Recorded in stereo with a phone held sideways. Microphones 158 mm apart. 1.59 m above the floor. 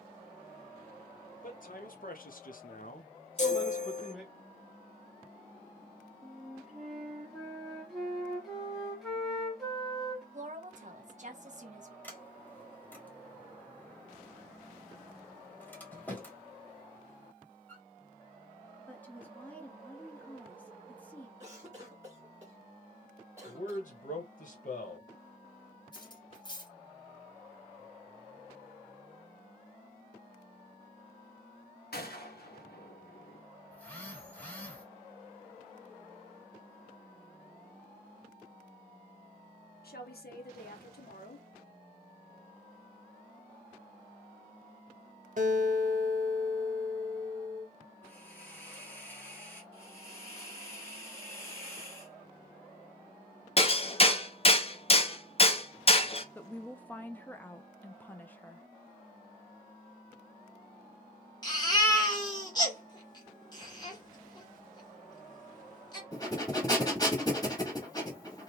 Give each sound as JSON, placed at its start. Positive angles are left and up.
{"t": 1.4, "sound": "a man speaking", "side_deg": 60, "distance_m": 1.3}
{"t": 3.4, "sound": "a chime", "side_deg": 50, "distance_m": 0.8}
{"t": 6.2, "sound": "a flute", "side_deg": 0, "distance_m": 1.2}
{"t": 10.3, "sound": "a woman speaking", "side_deg": -50, "distance_m": 0.8}
{"t": 12.0, "sound": "a sliding door", "side_deg": 10, "distance_m": 1.4}
{"t": 18.9, "sound": "a woman speaking", "side_deg": 10, "distance_m": 0.8}
{"t": 21.4, "sound": "a cough", "side_deg": -20, "distance_m": 1.0}
{"t": 23.4, "sound": "a man speaking", "side_deg": 55, "distance_m": 1.4}
{"t": 25.9, "sound": "cutlery clinking", "side_deg": 30, "distance_m": 0.9}
{"t": 31.9, "sound": "a gunshot", "side_deg": 85, "distance_m": 1.0}
{"t": 33.7, "sound": "a phone buzzing", "side_deg": 10, "distance_m": 1.8}
{"t": 39.8, "sound": "a woman speaking", "side_deg": 80, "distance_m": 0.9}
{"t": 45.4, "sound": "a guitar", "side_deg": -50, "distance_m": 0.9}
{"t": 48.0, "sound": "a hiss", "side_deg": 15, "distance_m": 1.6}
{"t": 49.7, "sound": "a hiss", "side_deg": 20, "distance_m": 1.9}
{"t": 53.6, "sound": "hammering", "side_deg": 40, "distance_m": 0.5}
{"t": 56.4, "sound": "a woman speaking", "side_deg": 10, "distance_m": 0.6}
{"t": 61.4, "sound": "a baby crying", "side_deg": 25, "distance_m": 1.4}
{"t": 66.1, "sound": "breathing", "side_deg": 25, "distance_m": 1.4}